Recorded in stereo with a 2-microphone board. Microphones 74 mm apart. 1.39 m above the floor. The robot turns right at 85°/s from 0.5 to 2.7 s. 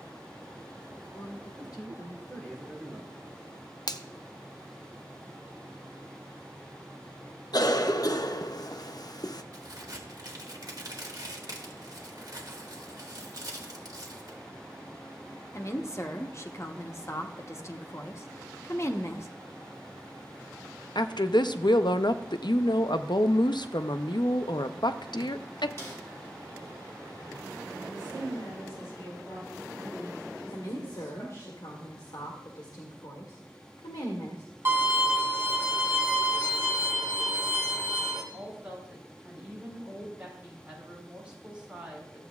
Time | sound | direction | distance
1.1 | a man speaking | 60° left | 2.5 m
3.9 | a finger snap | 65° left (ahead or behind) | 0.5 m
7.5 | a cough | 60° left (ahead or behind) | 0.7 m
9.5 | a crack | 60° right (ahead or behind) | 1.7 m
15.5 | a woman speaking | 40° left (ahead or behind) | 0.9 m
20.9 | a woman speaking | 80° left | 0.6 m
25.8 | a snare drum | 40° left (ahead or behind) | 2.5 m
27.8 | a woman speaking | 40° left (ahead or behind) | 4 m
30.5 | a woman speaking | 75° left (ahead or behind) | 1.7 m
34.6 | a violin | 30° right (ahead or behind) | 2 m
38.3 | a woman speaking | 15° right (ahead or behind) | 5 m